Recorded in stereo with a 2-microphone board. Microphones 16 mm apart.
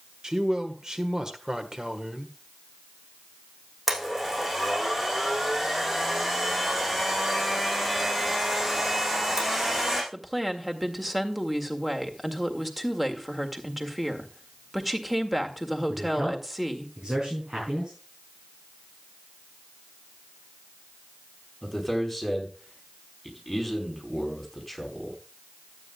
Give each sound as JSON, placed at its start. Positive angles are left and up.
{"t": 0.2, "sound": "a man speaking", "side_deg": -50, "distance_m": 1.7}
{"t": 3.9, "sound": "a blender", "side_deg": -10, "distance_m": 5.5}
{"t": 10.1, "sound": "a woman speaking", "side_deg": -15, "distance_m": 1.8}
{"t": 15.9, "sound": "a man speaking", "side_deg": -50, "distance_m": 5.0}
{"t": 21.6, "sound": "a man speaking", "side_deg": 10, "distance_m": 5.0}